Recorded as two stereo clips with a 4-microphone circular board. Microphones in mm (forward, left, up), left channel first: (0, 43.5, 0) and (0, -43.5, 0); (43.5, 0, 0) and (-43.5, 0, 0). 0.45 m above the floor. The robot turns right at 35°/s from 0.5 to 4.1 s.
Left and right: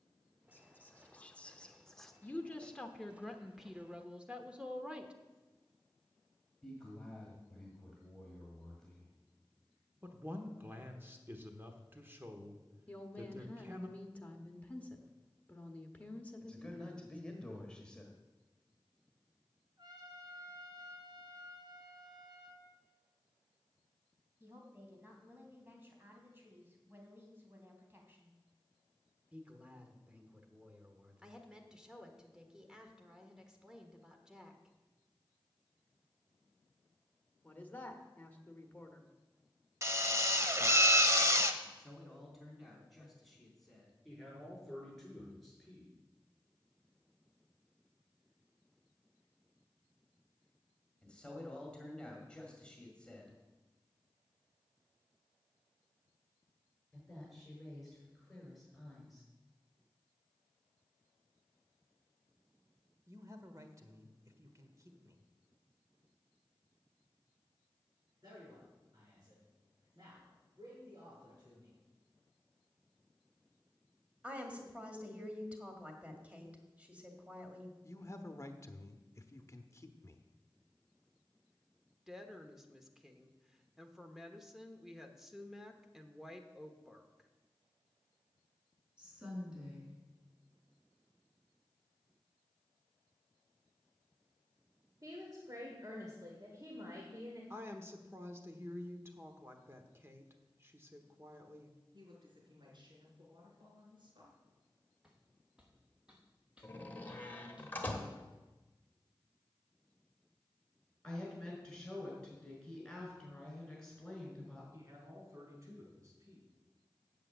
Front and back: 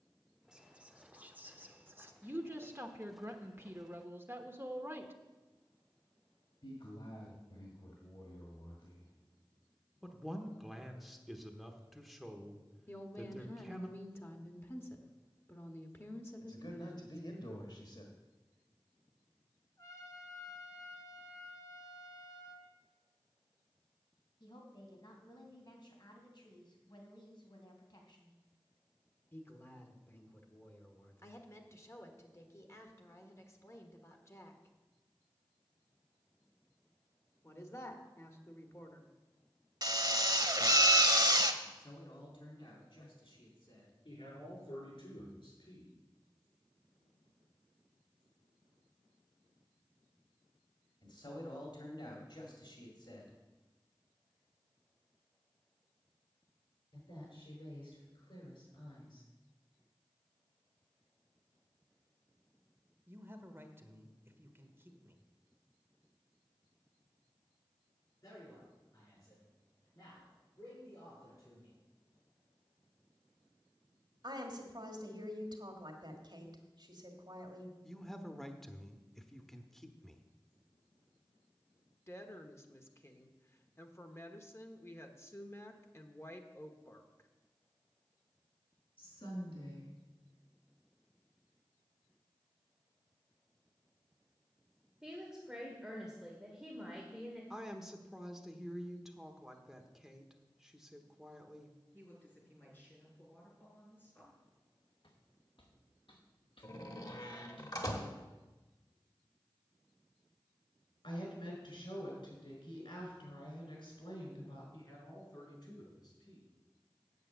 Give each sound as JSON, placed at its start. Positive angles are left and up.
{"t": 0.5, "sound": "whispering", "azimuth_deg": 115, "distance_m": 0.9}
{"t": 2.2, "sound": "a woman speaking", "azimuth_deg": 140, "distance_m": 0.9}
{"t": 6.6, "sound": "a man speaking", "azimuth_deg": 5, "distance_m": 2.0}
{"t": 10.0, "sound": "a man speaking", "azimuth_deg": -90, "distance_m": 1.1}
{"t": 12.9, "sound": "a woman speaking", "azimuth_deg": 35, "distance_m": 1.1}
{"t": 16.4, "sound": "a man speaking", "azimuth_deg": 15, "distance_m": 1.4}
{"t": 19.8, "sound": "a trumpet", "azimuth_deg": -50, "distance_m": 1.9}
{"t": 24.4, "sound": "a woman speaking", "azimuth_deg": -25, "distance_m": 3.0}
{"t": 29.3, "sound": "a man speaking", "azimuth_deg": -30, "distance_m": 1.5}
{"t": 31.2, "sound": "a woman speaking", "azimuth_deg": -15, "distance_m": 1.5}
{"t": 37.4, "sound": "a man speaking", "azimuth_deg": 35, "distance_m": 1.4}
{"t": 39.8, "sound": "a drill", "azimuth_deg": -145, "distance_m": 0.8}
{"t": 41.6, "sound": "a man speaking", "azimuth_deg": 0, "distance_m": 4.0}
{"t": 44.0, "sound": "a man speaking", "azimuth_deg": 5, "distance_m": 6.0}
{"t": 51.0, "sound": "a man speaking", "azimuth_deg": 15, "distance_m": 2.0}
{"t": 56.9, "sound": "a woman speaking", "azimuth_deg": 0, "distance_m": 6.0}
{"t": 63.1, "sound": "a man speaking", "azimuth_deg": -125, "distance_m": 1.3}
{"t": 68.2, "sound": "a man speaking", "azimuth_deg": -45, "distance_m": 6.0}
{"t": 74.2, "sound": "a woman speaking", "azimuth_deg": -160, "distance_m": 1.9}
{"t": 77.8, "sound": "a man speaking", "azimuth_deg": 85, "distance_m": 0.8}
{"t": 82.1, "sound": "a woman speaking", "azimuth_deg": -5, "distance_m": 1.0}
{"t": 89.0, "sound": "a woman speaking", "azimuth_deg": -10, "distance_m": 4.5}
{"t": 95.0, "sound": "a woman speaking", "azimuth_deg": -100, "distance_m": 1.8}
{"t": 97.5, "sound": "a woman speaking", "azimuth_deg": -100, "distance_m": 1.2}
{"t": 101.9, "sound": "a woman speaking", "azimuth_deg": -70, "distance_m": 5.0}
{"t": 105.0, "sound": "footsteps", "azimuth_deg": -10, "distance_m": 2.5}
{"t": 106.6, "sound": "a door slam", "azimuth_deg": 25, "distance_m": 1.5}
{"t": 111.0, "sound": "a woman speaking", "azimuth_deg": 10, "distance_m": 5.5}
{"t": 114.7, "sound": "a man speaking", "azimuth_deg": -35, "distance_m": 4.5}